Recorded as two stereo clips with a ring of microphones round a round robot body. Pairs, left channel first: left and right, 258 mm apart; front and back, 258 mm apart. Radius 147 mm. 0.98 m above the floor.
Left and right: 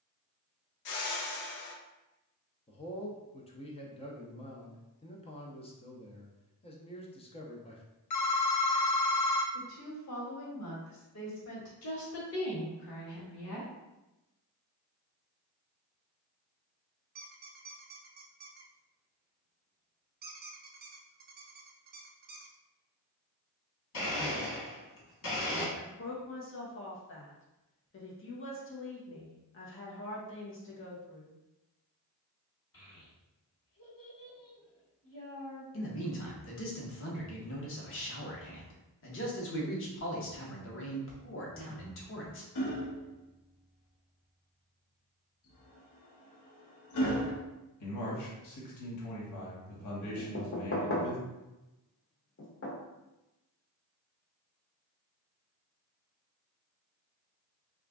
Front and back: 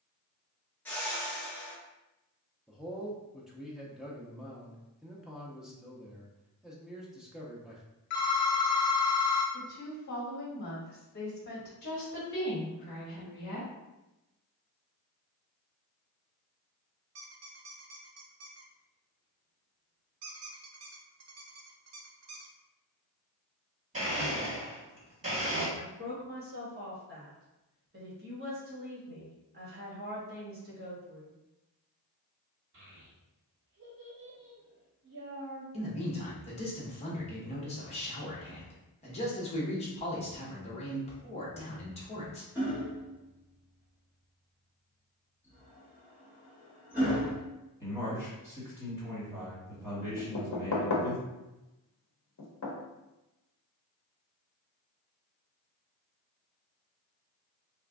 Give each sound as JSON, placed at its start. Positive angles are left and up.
{"t": 0.8, "sound": "a whoosh", "azimuth_deg": 85, "distance_m": 0.6}
{"t": 2.7, "sound": "a man speaking", "azimuth_deg": 95, "distance_m": 0.7}
{"t": 8.1, "sound": "a phone ringing", "azimuth_deg": 55, "distance_m": 0.5}
{"t": 9.5, "sound": "a woman speaking", "azimuth_deg": 55, "distance_m": 1.3}
{"t": 11.8, "sound": "a woman speaking", "azimuth_deg": 55, "distance_m": 1.0}
{"t": 17.1, "sound": "a squeak", "azimuth_deg": -145, "distance_m": 0.6}
{"t": 23.9, "sound": "a blender", "azimuth_deg": 115, "distance_m": 1.9}
{"t": 25.8, "sound": "a woman speaking", "azimuth_deg": 130, "distance_m": 1.1}
{"t": 32.7, "sound": "a child speaking", "azimuth_deg": 125, "distance_m": 1.7}
{"t": 35.7, "sound": "a man speaking", "azimuth_deg": 65, "distance_m": 1.0}
{"t": 42.5, "sound": "hammering", "azimuth_deg": 95, "distance_m": 0.8}
{"t": 47.8, "sound": "a man speaking", "azimuth_deg": 100, "distance_m": 1.5}
{"t": 50.2, "sound": "knocking", "azimuth_deg": 35, "distance_m": 0.8}